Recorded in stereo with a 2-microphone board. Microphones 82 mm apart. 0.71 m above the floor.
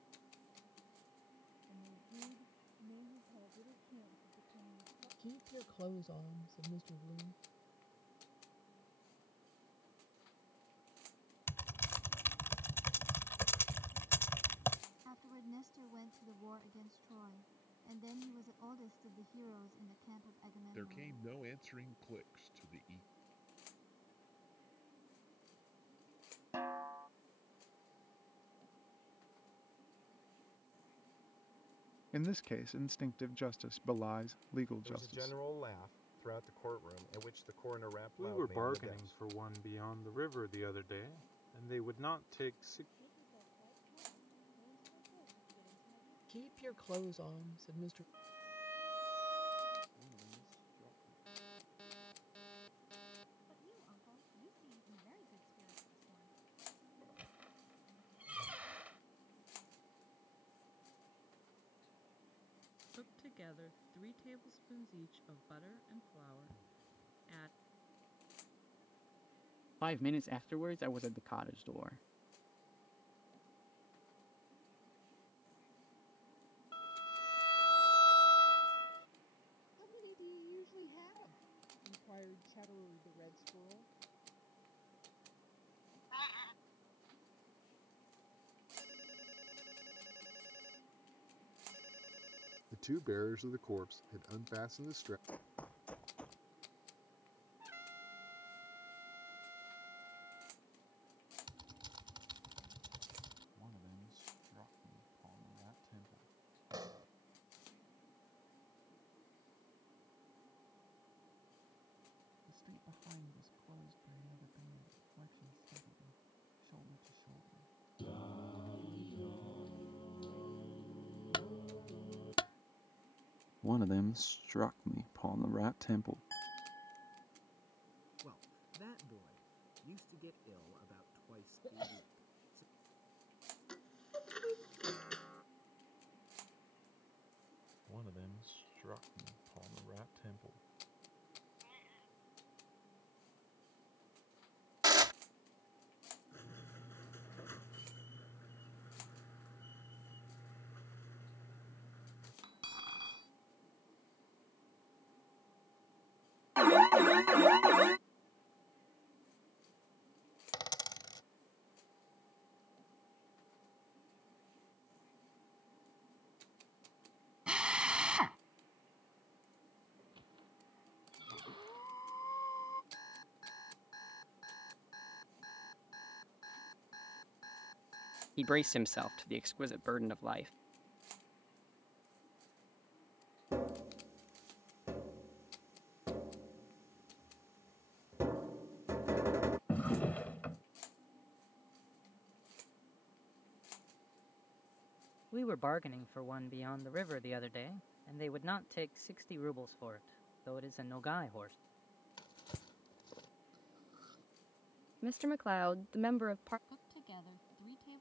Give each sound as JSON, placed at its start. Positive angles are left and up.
{"t": 1.7, "sound": "a woman speaking", "side_deg": -70}
{"t": 5.2, "sound": "a woman speaking", "side_deg": 75}
{"t": 11.5, "sound": "typing on a keyboard", "side_deg": 30}
{"t": 15.1, "sound": "a woman speaking", "side_deg": -50}
{"t": 20.7, "sound": "a man speaking", "side_deg": 0}
{"t": 26.5, "sound": "a snare drum", "side_deg": -35}
{"t": 32.1, "sound": "a man speaking", "side_deg": 15}
{"t": 34.9, "sound": "a man speaking", "side_deg": 55}
{"t": 38.2, "sound": "a man speaking", "side_deg": 40}
{"t": 43.0, "sound": "a woman speaking", "side_deg": 60}
{"t": 46.3, "sound": "a woman speaking", "side_deg": 5}
{"t": 48.1, "sound": "a violin", "side_deg": -30}
{"t": 50.0, "sound": "a man speaking", "side_deg": -45}
{"t": 51.3, "sound": "an alarm clock", "side_deg": 10}
{"t": 53.5, "sound": "a woman speaking", "side_deg": 0}
{"t": 57.0, "sound": "a squeak", "side_deg": -20}
{"t": 62.9, "sound": "a woman speaking", "side_deg": -5}
{"t": 66.5, "sound": "an explosion", "side_deg": -5}
{"t": 69.8, "sound": "a man speaking", "side_deg": 15}
{"t": 76.7, "sound": "a violin", "side_deg": 75}
{"t": 79.8, "sound": "a woman speaking", "side_deg": 45}
{"t": 86.1, "sound": "a cat meowing", "side_deg": 70}
{"t": 88.7, "sound": "a ringtone", "side_deg": -30}
{"t": 92.7, "sound": "a man speaking", "side_deg": -50}
{"t": 95.3, "sound": "running footsteps", "side_deg": 20}
{"t": 97.6, "sound": "a trumpet", "side_deg": -30}
{"t": 101.5, "sound": "typing on a keyboard", "side_deg": -75}
{"t": 103.5, "sound": "a man speaking", "side_deg": -50}
{"t": 106.7, "sound": "a pop", "side_deg": -55}
{"t": 112.5, "sound": "a woman speaking", "side_deg": -65}
{"t": 118.0, "sound": "singing", "side_deg": 70}
{"t": 121.3, "sound": "a clunk", "side_deg": 75}
{"t": 123.6, "sound": "a man speaking", "side_deg": 45}
{"t": 126.3, "sound": "a clink", "side_deg": 35}
{"t": 128.2, "sound": "a man speaking", "side_deg": -30}
{"t": 131.6, "sound": "a sneeze", "side_deg": 60}
{"t": 133.7, "sound": "a chime", "side_deg": 10}
{"t": 137.9, "sound": "a man speaking", "side_deg": -20}
{"t": 141.6, "sound": "a cat meowing", "side_deg": -15}
{"t": 144.8, "sound": "dishes clattering", "side_deg": -50}
{"t": 146.3, "sound": "a squeak", "side_deg": 30}
{"t": 152.4, "sound": "cutlery clinking", "side_deg": -75}
{"t": 156.6, "sound": "an alarm", "side_deg": -25}
{"t": 160.5, "sound": "a dropped coin", "side_deg": 55}
{"t": 167.5, "sound": "a drill", "side_deg": -10}
{"t": 170.0, "sound": "a squeak", "side_deg": -70}
{"t": 171.3, "sound": "breathing", "side_deg": 40}
{"t": 172.9, "sound": "an alarm clock", "side_deg": 55}
{"t": 178.4, "sound": "a man speaking", "side_deg": -10}
{"t": 183.5, "sound": "tapping", "side_deg": -30}
{"t": 189.7, "sound": "a drawer", "side_deg": 20}
{"t": 195.3, "sound": "a man speaking", "side_deg": 25}
{"t": 202.2, "sound": "a drawer", "side_deg": 75}
{"t": 203.5, "sound": "cutlery clinking", "side_deg": -60}
{"t": 205.0, "sound": "a woman speaking", "side_deg": -20}
{"t": 206.7, "sound": "a woman speaking", "side_deg": 80}